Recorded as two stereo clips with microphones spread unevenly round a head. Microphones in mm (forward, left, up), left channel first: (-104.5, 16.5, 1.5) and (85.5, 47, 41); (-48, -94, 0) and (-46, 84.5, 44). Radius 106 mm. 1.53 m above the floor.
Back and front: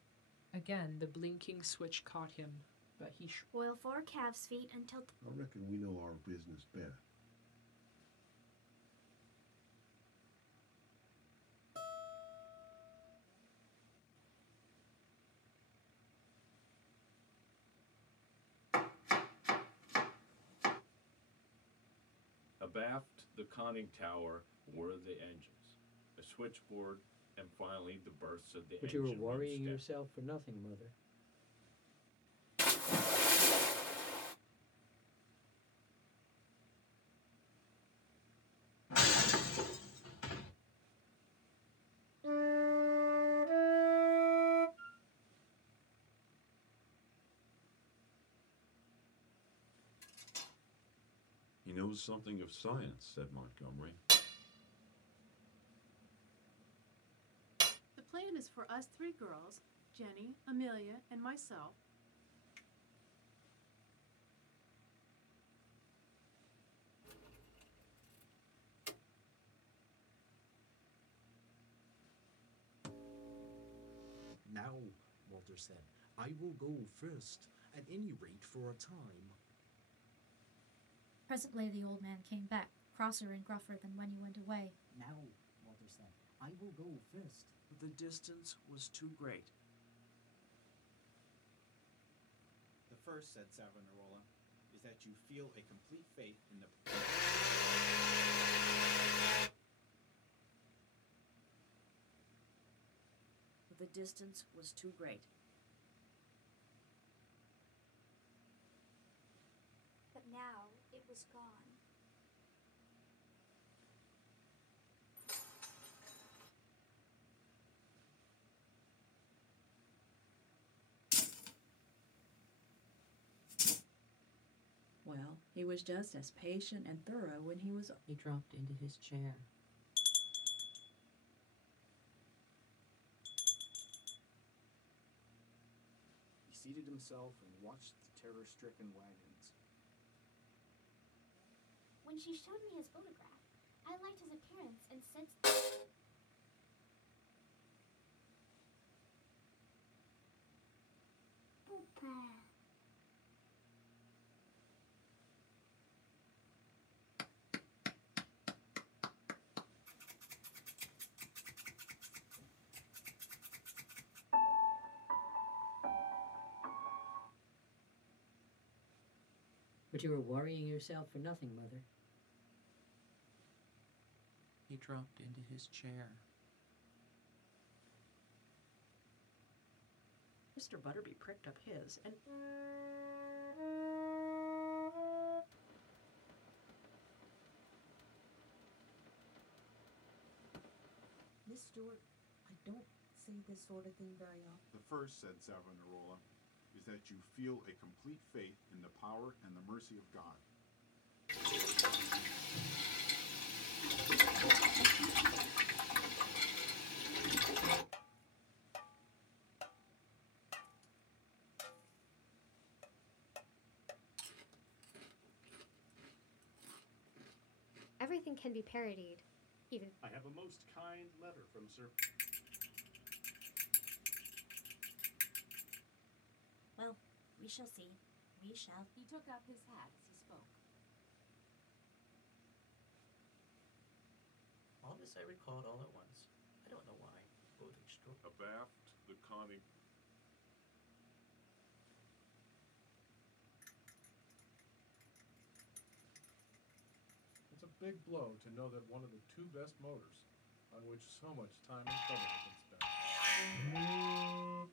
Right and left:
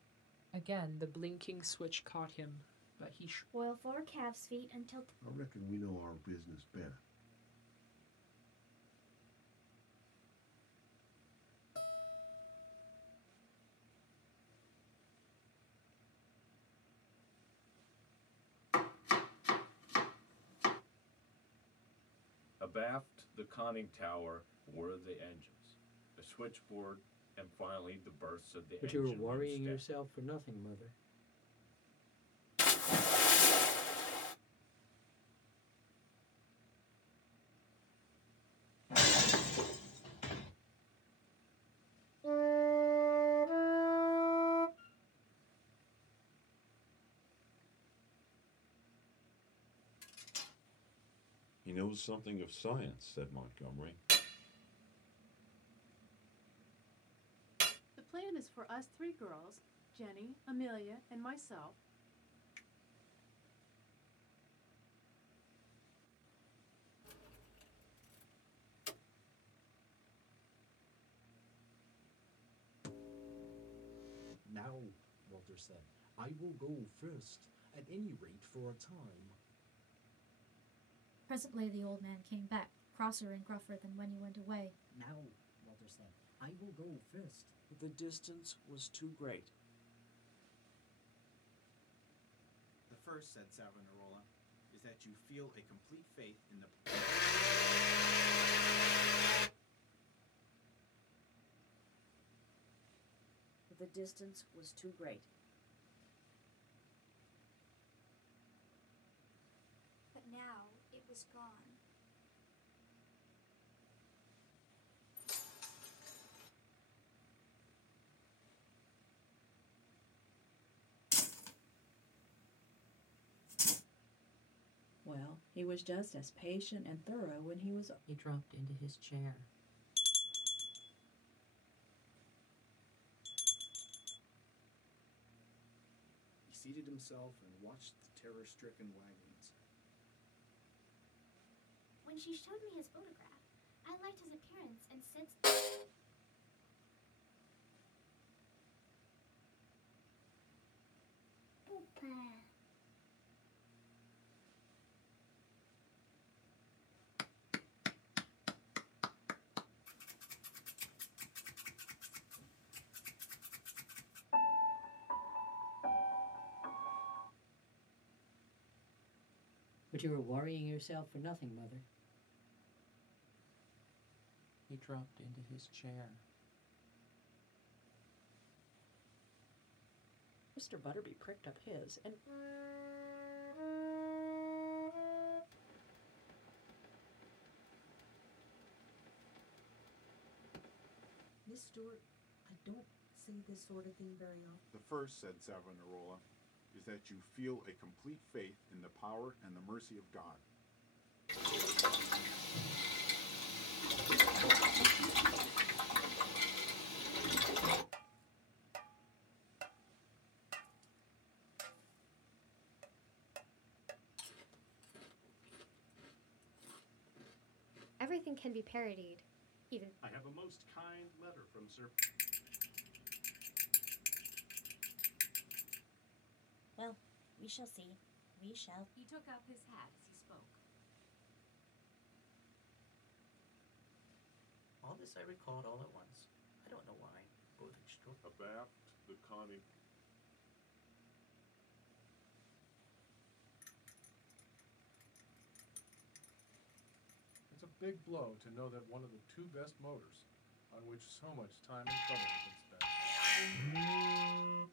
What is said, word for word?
Again, the blinking switch caught him, but he sh- Boil four calves' feet until... T- I reckon we know our business better. Abaft the conning tower were the engines, a switchboard, and finally the bursts of the but engine. But you were worrying yourself for nothing, Mother. He knows something of science, said Montgomery. The plan is for us three girls, Jenny, Amelia, and myself, Now, Walter said, I will go first, at any rate for a time. Presently the old man came back, crosser and gruffer than when he went away. Now, Walter said, I will go first. But the distance was too great. The first, said Savonarola, is that you feel a complete faith in the... But the distance was too great. But now it was gone. Well, he was just as patient and thorough when he was... He dropped into his chair. He seated himself and watched the terror-stricken wagons. When she showed me his photograph, I liked his appearance and said... Papa. But you were worrying yourself for nothing, Mother. He dropped into his chair. Mister Butterby pricked up his and... Miss Stewart, I don't see this sort of thing very often. The first, said Savonarola, is that you feel a complete faith in the power and the mercy of God. Everything can be parodied, even... I have a most kind letter from Sir... Well, we shall see. We shall... He took up his hat as he spoke. All this I recalled all at once. I don't know why. Both extra... Abaft the conning... It's a big blow to know that one of the two best motors, on which so much time and trouble has been spent...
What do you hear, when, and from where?
0.5 s a woman speaking: 145° left, 1.0 m; by 3.4 s 90° right, 1.1 m
3.5 s a woman speaking: 25° left, 0.7 m
5.2 s a man speaking: 50° right, 0.7 m
11.8 s a guitar: 50° right, 1.4 m
18.7 s chopping: 75° right, 1.5 m
22.6 s a man speaking: 45° right, 1.2 m
28.8 s a man speaking: 80° right, 0.9 m
32.6 s a splash: 80° right, 1.3 m
38.9 s breaking glass: 145° right, 1.1 m
42.2 s a flute: 25° right, 0.6 m
44.8 s a flute: 15° right, 1.2 m
50.0 s cutlery clinking: 90° right, 1.2 m
51.6 s a man speaking: 140° right, 0.8 m
54.1 s hammering: 65° left, 0.6 m
58.0 s a woman speaking: 5° left, 0.7 m
62.6 s a finger snap: 105° right, 1.4 m
67.0 s keys jangling: 65° right, 1.3 m
72.8 s a microwave: 40° right, 1.1 m
74.5 s a man speaking: 30° left, 0.5 m
81.3 s a woman speaking: 45° left, 0.8 m
84.9 s a man speaking: 60° right, 1.6 m
87.7 s a woman speaking: 155° right, 0.5 m
92.9 s a man speaking: 50° right, 0.9 m
96.9 s a blender: 125° right, 0.8 m
103.7 s a woman speaking: 20° right, 0.6 m
110.1 s a woman speaking: 70° right, 1.4 m
115.2 s keys jangling: 80° right, 0.9 m
121.1 s crumpling: 175° right, 1.5 m
125.0 s a woman speaking: 40° right, 0.7 m
128.1 s a woman speaking: 60° right, 1.3 m
130.0 s a bell: 150° right, 0.8 m
136.5 s a man speaking: 70° right, 1.0 m
142.0 s a woman speaking: 100° right, 1.4 m
145.4 s a snare drum: 130° right, 0.9 m
151.7 s a child speaking: 135° right, 1.1 m
157.2 s a clap: 115° right, 0.5 m
159.9 s scissors: 70° right, 1.3 m
164.3 s a piano: 40° right, 1.2 m
169.9 s a man speaking: 130° right, 1.2 m
174.7 s a woman speaking: 15° right, 0.5 m
180.6 s a woman speaking: 160° right, 0.7 m
182.3 s a flute: 85° right, 1.0 m
185.5 s a pop: 110° right, 1.6 m
191.5 s a woman speaking: 65° right, 1.5 m
194.7 s a man speaking: 170° right, 0.6 m
201.3 s boiling: 140° right, 1.4 m
207.9 s tapping: 130° left, 0.6 m
214.2 s chewing: 20° right, 0.7 m
218.0 s a woman speaking: 135° left, 0.6 m
220.0 s a man speaking: 70° right, 1.2 m
222.0 s a bell: 115° right, 2.0 m
226.8 s a woman speaking: 150° right, 0.9 m
229.0 s a woman speaking: 95° right, 1.1 m
234.8 s a man speaking: 110° right, 1.4 m
238.2 s a man speaking: 25° right, 0.7 m
243.6 s a bell: 85° right, 1.2 m
247.5 s a man speaking: 110° right, 1.0 m
251.9 s an alarm: 95° right, 0.9 m
253.5 s an alarm: 75° right, 1.4 m